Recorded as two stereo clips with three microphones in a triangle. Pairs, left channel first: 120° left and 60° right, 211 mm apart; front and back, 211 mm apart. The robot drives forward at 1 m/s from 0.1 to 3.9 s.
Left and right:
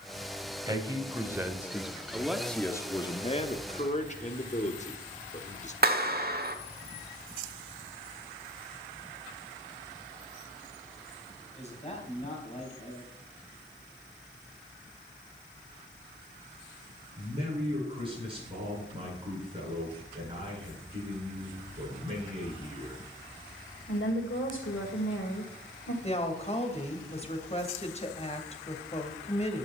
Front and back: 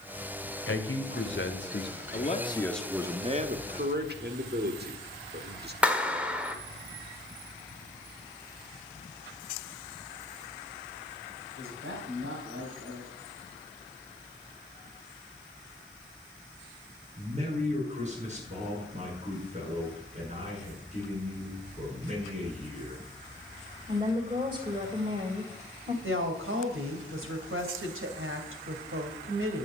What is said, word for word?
Peggy presents his... Alexius was a man of courage and ability, but he just... Is that not like her? Merrier Christmas, Bob, my good fellow, than I have given you for many a year. And then the girls grew up and married. The Alcalde was requested to act with both committees.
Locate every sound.
0.6 s a man speaking: 10° left, 2 m; by 2.0 s 30° left, 1.0 m
2.1 s a man speaking: 20° left, 1.1 m; by 5.7 s 165° left, 1.4 m
5.8 s a clap: 95° right, 1.3 m
11.6 s a man speaking: straight behind, 4 m
17.2 s a man speaking: 125° right, 8 m
23.9 s a woman speaking: 120° left, 2 m
26.0 s a woman speaking: straight behind, 2.5 m